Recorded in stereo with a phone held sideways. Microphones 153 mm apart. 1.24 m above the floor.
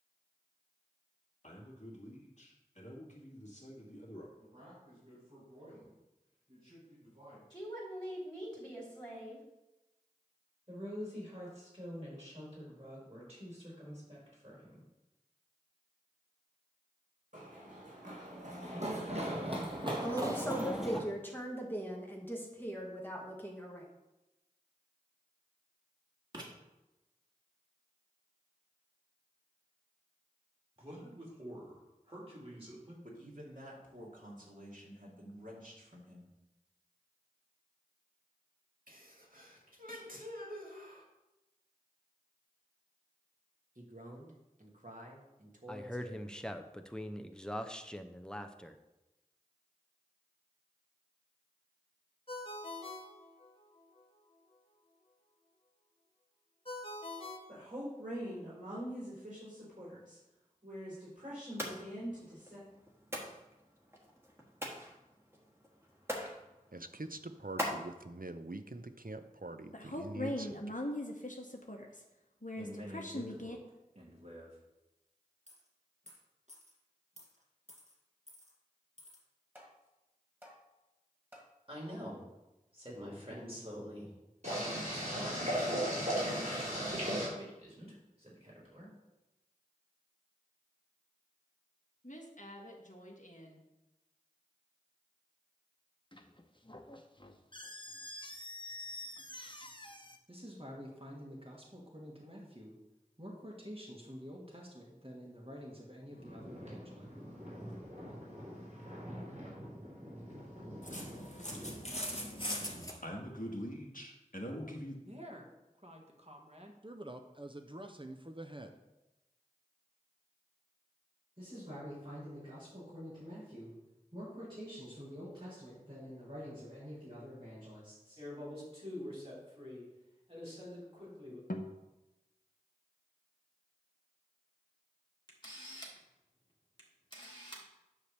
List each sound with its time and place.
1.4 s a man speaking: 55° left (ahead or behind), 2 m
4.4 s a man speaking: 45° right (ahead or behind), 5 m
7.5 s a woman speaking: 30° left (ahead or behind), 2.5 m
10.7 s a woman speaking: 45° right (ahead or behind), 4 m
17.3 s running footsteps: 65° right (ahead or behind), 3.5 m; by 21.0 s 5° left (ahead or behind), 1.3 m
20.0 s a woman speaking: 15° left (ahead or behind), 1.5 m
26.3 s writing: 30° right (ahead or behind), 1.5 m
30.8 s a man speaking: 45° right (ahead or behind), 3 m
33.0 s a man speaking: 70° right (ahead or behind), 2 m
38.9 s a sneeze: 80° right, 2 m
43.8 s a man speaking: 65° right (ahead or behind), 1.6 m
45.7 s a man speaking: 5° left (ahead or behind), 0.5 m
52.3 s a ringtone: 40° left (ahead or behind), 1.1 m
57.5 s a woman speaking: 65° right (ahead or behind), 4 m
61.6 s hammering: 15° right (ahead or behind), 1.4 m
66.7 s a man speaking: 80° right, 0.5 m
69.7 s a woman speaking: 65° left (ahead or behind), 0.8 m
72.6 s a man speaking: 55° right (ahead or behind), 1.3 m
75.5 s a dropped coin: 55° right (ahead or behind), 2.5 m
79.5 s tapping: 15° right (ahead or behind), 1.7 m
81.7 s a woman speaking: 40° right (ahead or behind), 3 m
84.4 s boiling: 55° right (ahead or behind), 4.5 m
87.4 s a man speaking: 45° right (ahead or behind), 4 m
92.0 s a woman speaking: 60° left (ahead or behind), 1.5 m
96.1 s a squeak: 35° left (ahead or behind), 0.6 m
100.3 s a man speaking: 40° right (ahead or behind), 1.2 m
106.1 s snoring: 55° right (ahead or behind), 3 m
110.8 s footsteps: 60° left (ahead or behind), 2.5 m; by 112.9 s 25° left (ahead or behind), 1.3 m
113.0 s a man speaking: 70° left (ahead or behind), 1.5 m
115.0 s a woman speaking: 50° right (ahead or behind), 1.3 m
116.8 s a man speaking: 35° right (ahead or behind), 0.5 m
121.4 s a man speaking: 40° right (ahead or behind), 4.5 m
128.2 s a man speaking: 40° right (ahead or behind), 4 m
131.5 s a guitar: 75° left (ahead or behind), 0.8 m
135.3 s a camera shutter: 30° left (ahead or behind), 1.6 m